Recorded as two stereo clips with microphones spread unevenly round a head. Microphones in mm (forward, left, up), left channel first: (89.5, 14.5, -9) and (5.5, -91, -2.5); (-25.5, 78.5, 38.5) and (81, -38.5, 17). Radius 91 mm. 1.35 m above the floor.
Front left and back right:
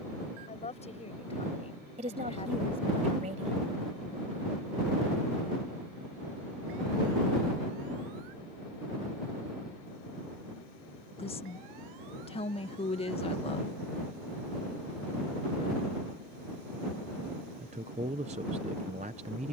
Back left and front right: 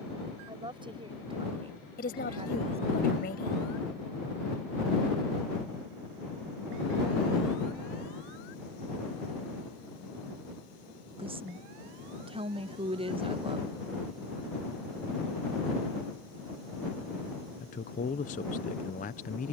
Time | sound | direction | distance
0.5 | a woman speaking | 15° left | ?
2.0 | a woman speaking | 175° left | ?
11.2 | a woman speaking | 5° left | ?
17.6 | a man speaking | straight behind | ?